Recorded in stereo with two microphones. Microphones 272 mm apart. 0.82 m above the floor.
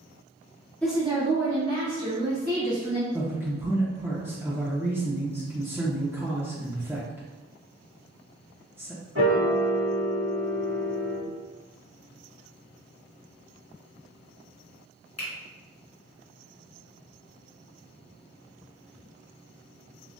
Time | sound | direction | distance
0.8 | a woman speaking | 5° left (ahead or behind) | 0.6 m
3.1 | a man speaking | 10° right (ahead or behind) | 0.6 m
9.2 | a piano | 60° right (ahead or behind) | 1.7 m
15.2 | a finger snap | 65° left (ahead or behind) | 1.2 m